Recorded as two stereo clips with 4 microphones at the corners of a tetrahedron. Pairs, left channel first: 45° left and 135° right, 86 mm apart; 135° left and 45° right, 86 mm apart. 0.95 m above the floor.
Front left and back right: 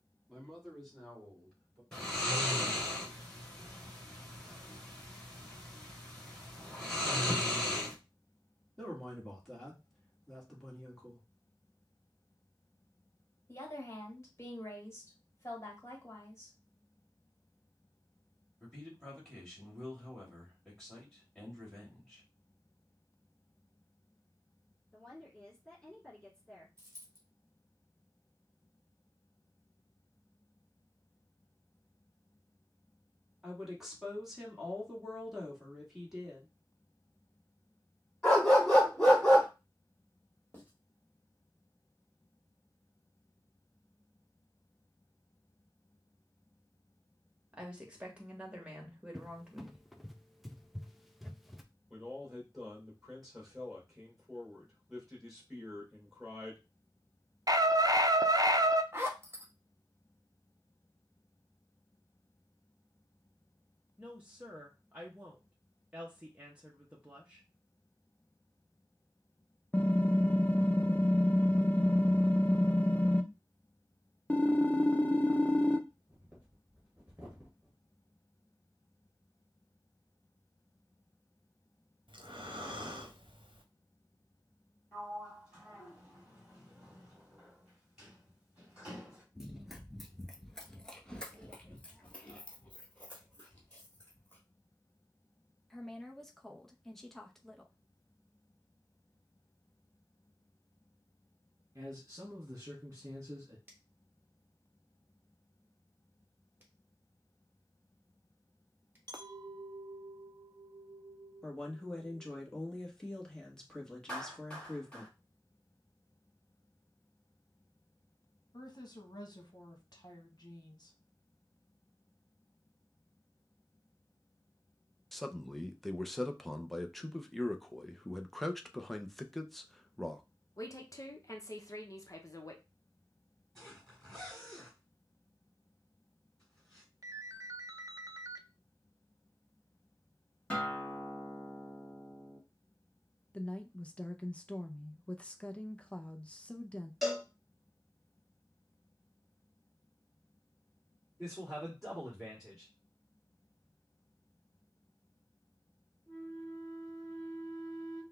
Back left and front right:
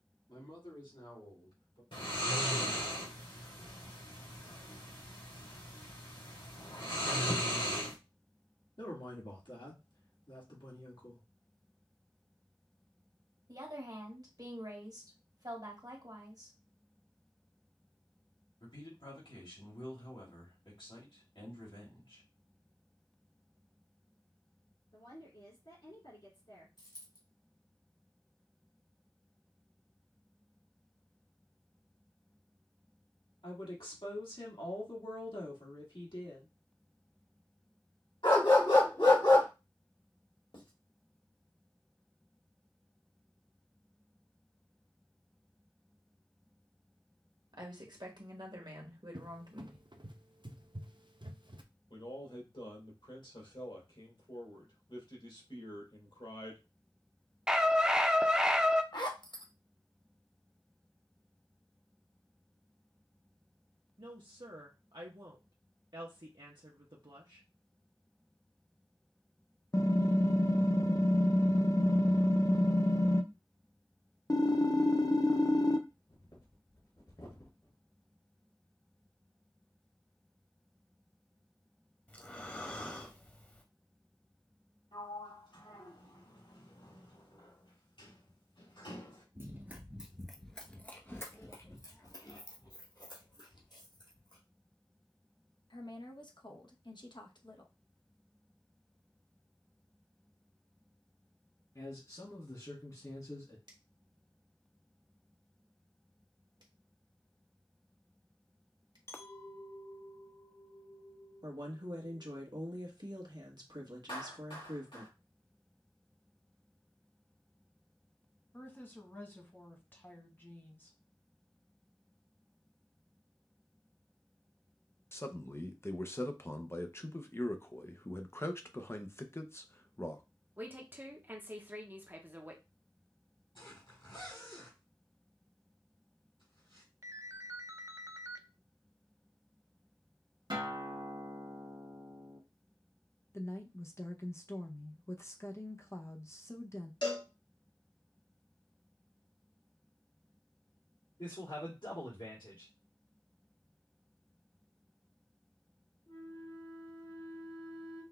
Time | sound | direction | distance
0.3 | a man speaking | 135° left | 1.8 m
1.9 | snoring | 130° left | 2.5 m
8.8 | a man speaking | 130° left | 1.9 m
13.5 | a woman speaking | 10° right | 1.8 m
18.6 | a man speaking | 130° left | 2.5 m
24.9 | a woman speaking | 125° left | 3 m
26.8 | a dropped coin | 165° left | 1.8 m
33.4 | a woman speaking | 140° left | 1.9 m
38.2 | a dog barking | 130° left | 3 m
40.5 | writing | 115° left | 1.7 m
47.5 | a woman speaking | 60° right | 1.5 m
49.1 | a cupboard door | 45° right | 0.6 m
51.9 | a man speaking | 140° left | 3 m
57.5 | a scream | 125° right | 0.6 m
58.9 | a zipper | 165° left | 0.8 m
64.0 | a woman speaking | 60° right | 0.8 m
69.7 | typing on a keyboard | 105° left | 0.5 m
75.9 | breathing | 155° left | 1.9 m
82.1 | breathing | 155° right | 0.9 m
84.9 | a sliding door | 145° left | 3.5 m
89.3 | running footsteps | 55° right | 1.0 m
95.7 | a woman speaking | 130° left | 0.8 m
101.8 | a man speaking | 170° left | 1.9 m
103.7 | a finger snap | 70° right | 1.3 m
109.1 | a clink | 165° right | 0.5 m
111.4 | a woman speaking | 35° right | 1.3 m
114.1 | a clap | 125° left | 3 m
118.5 | a woman speaking | 70° left | 1.2 m
125.1 | a man speaking | 135° left | 0.6 m
130.6 | a woman speaking | 15° left | 1.0 m
133.6 | a zipper | 135° left | 3.5 m
137.0 | a ringtone | 95° right | 0.5 m
140.5 | a guitar | 25° right | 1.4 m
143.3 | a woman speaking | 115° left | 0.6 m
147.0 | a cowbell | 140° left | 1.8 m
151.2 | a man speaking | 135° left | 2.5 m
156.1 | a flute | 135° left | 3 m